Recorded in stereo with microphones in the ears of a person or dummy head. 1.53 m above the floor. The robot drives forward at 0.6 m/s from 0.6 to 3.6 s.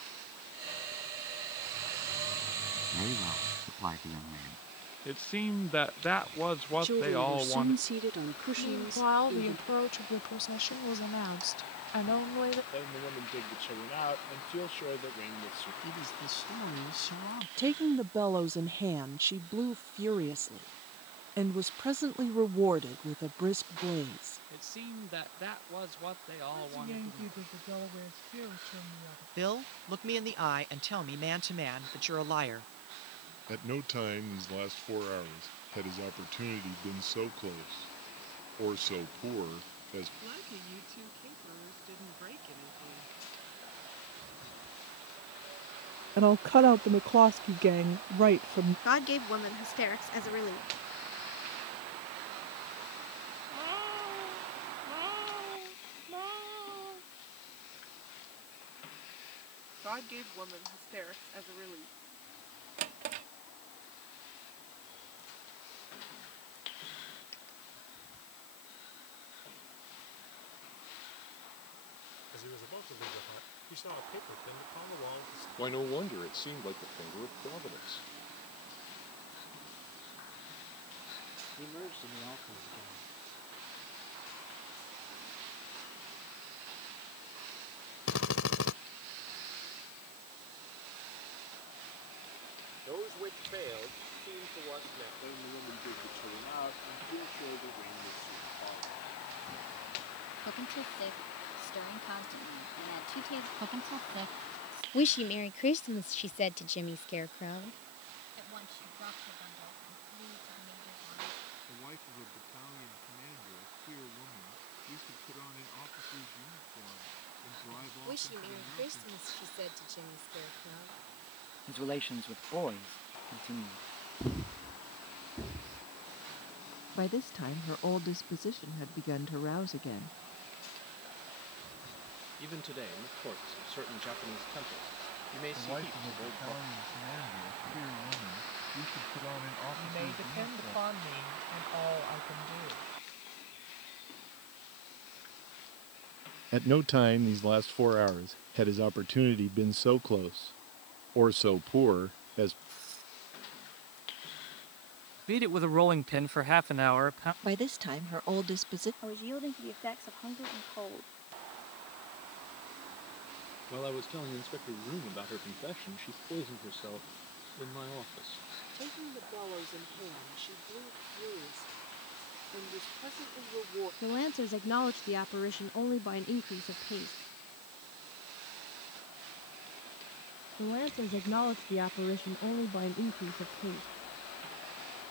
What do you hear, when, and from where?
2.9 s a man speaking: 15° right (ahead or behind)
5.0 s a man speaking: 5° left (ahead or behind)
6.7 s a woman speaking: 65° right (ahead or behind)
8.6 s a woman speaking: 85° left
12.7 s a man speaking: 40° left (ahead or behind)
15.8 s a man speaking: 70° left (ahead or behind)
17.6 s a woman speaking: 20° right (ahead or behind)
24.5 s a man speaking: 70° right (ahead or behind)
26.5 s a woman speaking: 80° right
29.4 s a man speaking: 60° right (ahead or behind)
33.5 s a man speaking: 50° right (ahead or behind)
40.2 s a woman speaking: 55° right (ahead or behind)
46.2 s a woman speaking: 55° right (ahead or behind)
48.9 s a woman speaking: 70° left (ahead or behind)
53.5 s a cat meowing: 20° right (ahead or behind)
59.8 s a woman speaking: 10° right (ahead or behind)
62.8 s a drawer: 40° right (ahead or behind)
67.3 s a dropped coin: 15° left (ahead or behind)
72.3 s a man speaking: 85° left
75.6 s a man speaking: 25° left (ahead or behind)
81.6 s a man speaking: 5° left (ahead or behind)
88.1 s a drill: 70° left (ahead or behind)
92.9 s a man speaking: 25° right (ahead or behind)
95.2 s a man speaking: 50° left (ahead or behind)
100.4 s a woman speaking: 75° left (ahead or behind)
103.6 s a woman speaking: 25° right (ahead or behind)
104.9 s a woman speaking: 35° left (ahead or behind)
108.4 s a woman speaking: 55° right (ahead or behind)
111.7 s a man speaking: 15° left (ahead or behind)
118.0 s a woman speaking: 85° right
121.7 s a man speaking: 5° left (ahead or behind)
124.2 s breathing: 10° left (ahead or behind)
127.0 s a woman speaking: 70° left (ahead or behind)
132.4 s a man speaking: 5° right (ahead or behind)
135.6 s a man speaking: centre (ahead or behind)
139.8 s a woman speaking: 50° right (ahead or behind)
146.5 s a man speaking: 70° right (ahead or behind)
152.7 s tearing paper: 70° right (ahead or behind)
155.3 s a man speaking: 55° right (ahead or behind)
157.4 s a woman speaking: 30° right (ahead or behind)
159.0 s a woman speaking: 10° left (ahead or behind)
163.7 s a man speaking: 5° left (ahead or behind)
168.7 s a woman speaking: 30° right (ahead or behind)
174.0 s a woman speaking: 65° left (ahead or behind)
180.6 s a woman speaking: 55° left (ahead or behind)